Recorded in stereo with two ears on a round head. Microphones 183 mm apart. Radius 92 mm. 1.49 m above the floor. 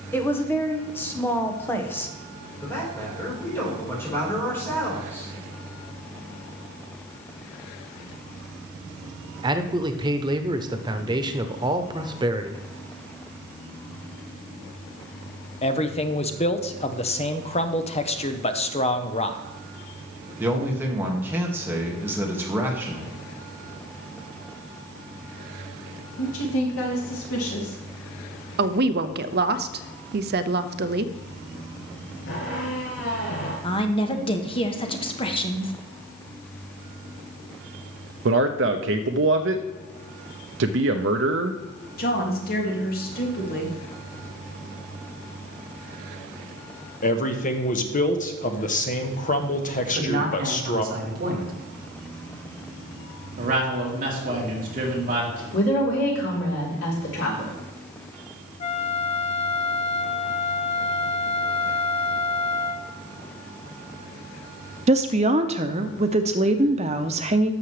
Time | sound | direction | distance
0.1 | a woman speaking | 10° left (ahead or behind) | 1.3 m
2.6 | a man speaking | 15° left (ahead or behind) | 4.5 m
9.4 | a man speaking | 20° right (ahead or behind) | 0.7 m
15.6 | a man speaking | 30° left (ahead or behind) | 0.8 m
20.4 | a man speaking | 10° right (ahead or behind) | 1.8 m
26.2 | a woman speaking | 80° left | 3 m
28.6 | a woman speaking | 50° right (ahead or behind) | 0.5 m
32.3 | a squeak | 55° left (ahead or behind) | 4.5 m
33.6 | a woman speaking | 25° left (ahead or behind) | 1.1 m
38.2 | a man speaking | 65° right (ahead or behind) | 0.6 m
42.0 | a woman speaking | 50° left (ahead or behind) | 2.5 m
47.0 | a man speaking | 40° left (ahead or behind) | 1.1 m
49.9 | a man speaking | 45° right (ahead or behind) | 2 m
53.4 | a man speaking | 45° right (ahead or behind) | 3 m
55.5 | a woman speaking | 80° left | 3.5 m
58.6 | a flute | 35° left (ahead or behind) | 0.7 m
64.9 | a woman speaking | 30° right (ahead or behind) | 0.6 m